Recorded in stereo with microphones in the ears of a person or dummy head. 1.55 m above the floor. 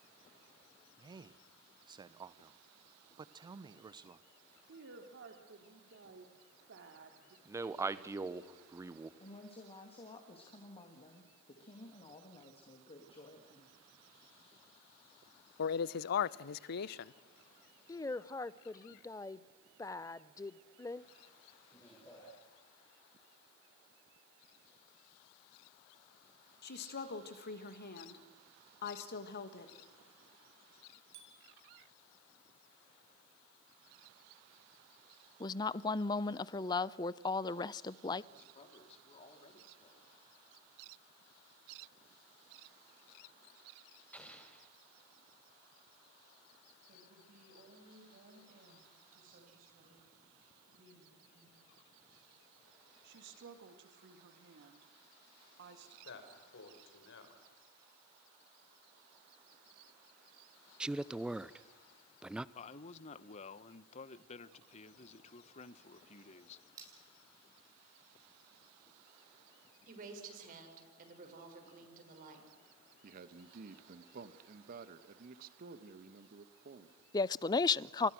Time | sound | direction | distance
1.0 | a man speaking | 25° right (ahead or behind) | 0.9 m
4.7 | a woman speaking | 70° right (ahead or behind) | 3 m
7.5 | a man speaking | 10° right (ahead or behind) | 1.4 m
9.2 | a woman speaking | 30° left (ahead or behind) | 2.5 m
15.6 | a man speaking | 60° left (ahead or behind) | 0.8 m
17.9 | a woman speaking | 15° left (ahead or behind) | 0.5 m
21.7 | a man speaking | 15° left (ahead or behind) | 7.5 m
26.6 | a woman speaking | 55° left (ahead or behind) | 2.5 m
31.1 | a bicycle bell | 60° right (ahead or behind) | 8 m
35.4 | a woman speaking | 25° left (ahead or behind) | 0.7 m
38.3 | a woman speaking | 40° left (ahead or behind) | 4 m
44.1 | an explosion | 5° left (ahead or behind) | 1.8 m
46.9 | a woman speaking | 50° right (ahead or behind) | 8.5 m
53.0 | a woman speaking | 70° right (ahead or behind) | 3 m
56.0 | a man speaking | 70° left (ahead or behind) | 5 m
60.8 | a man speaking | 5° right (ahead or behind) | 0.7 m
62.5 | a man speaking | 40° left (ahead or behind) | 1.3 m
66.8 | cutlery clinking | 20° right (ahead or behind) | 7 m
69.9 | a woman speaking | 45° right (ahead or behind) | 7 m
73.0 | a man speaking | 50° right (ahead or behind) | 1.8 m
77.1 | a woman speaking | 25° left (ahead or behind) | 0.5 m